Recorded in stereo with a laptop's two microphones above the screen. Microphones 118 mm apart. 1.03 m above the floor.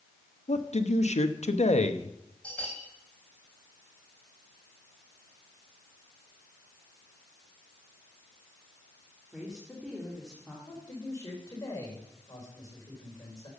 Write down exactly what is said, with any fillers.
What did you shoot today? Grease the beard is fun. What did you shoot today? Asked Missus Whittington.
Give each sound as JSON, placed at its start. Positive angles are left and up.
{"t": 0.5, "sound": "a man speaking", "side_deg": 70, "distance_m": 1.0}
{"t": 2.4, "sound": "a bell", "side_deg": 10, "distance_m": 4.0}
{"t": 9.3, "sound": "a woman speaking", "side_deg": 0, "distance_m": 2.0}
{"t": 10.7, "sound": "a man speaking", "side_deg": 30, "distance_m": 3.5}